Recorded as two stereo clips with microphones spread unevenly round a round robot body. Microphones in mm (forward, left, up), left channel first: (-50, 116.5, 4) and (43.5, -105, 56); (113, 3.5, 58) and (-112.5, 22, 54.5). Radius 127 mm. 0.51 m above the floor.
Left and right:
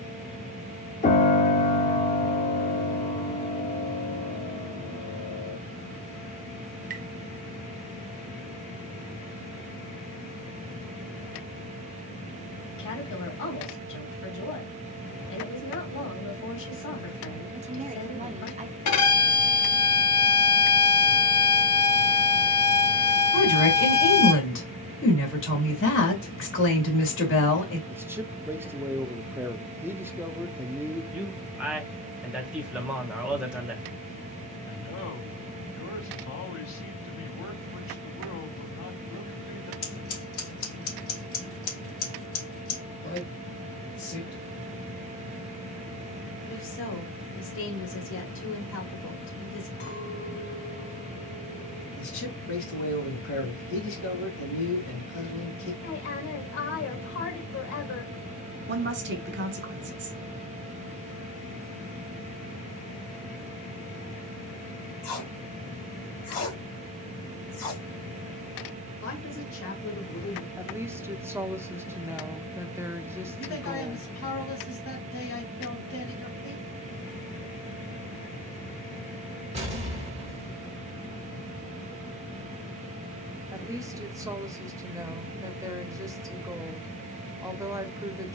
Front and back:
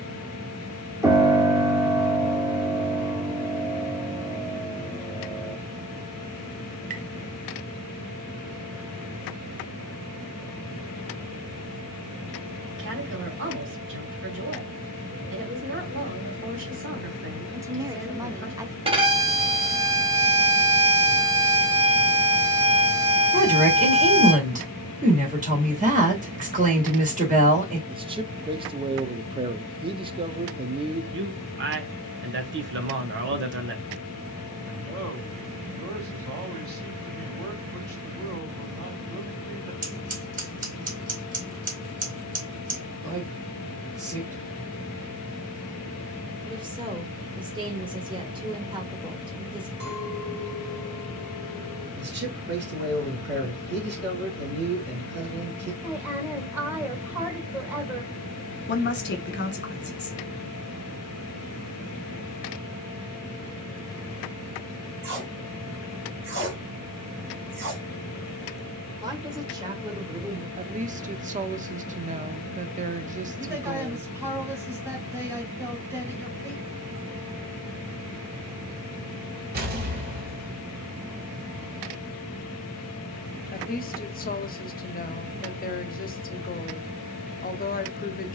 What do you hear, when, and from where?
1.0 s a piano: 105° left, 1.7 m
6.9 s tapping: 125° right, 0.5 m
12.7 s a woman speaking: 145° left, 2.5 m
17.5 s a woman speaking: 125° right, 0.8 m
18.9 s a violin: 110° left, 1.5 m
23.3 s a woman speaking: 125° left, 2.5 m
27.9 s a man speaking: 165° right, 0.7 m
31.1 s a man speaking: 160° right, 1.3 m
34.6 s a man speaking: 130° left, 3 m
39.8 s scissors: 125° left, 3 m
43.0 s a man speaking: 130° left, 2 m
46.5 s a woman speaking: 110° left, 2 m
49.8 s a clink: 135° left, 2.5 m
52.0 s a man speaking: 135° left, 3 m
55.8 s a woman speaking: 95° left, 1.9 m
58.7 s a woman speaking: 25° right, 1.3 m
65.0 s tape being pulled: 130° left, 3 m
69.0 s a woman speaking: 105° left, 1.9 m
70.6 s a woman speaking: 160° right, 0.7 m
73.4 s a man speaking: 100° left, 3 m
79.5 s an explosion: 135° right, 1.6 m
83.5 s a woman speaking: 20° left, 0.9 m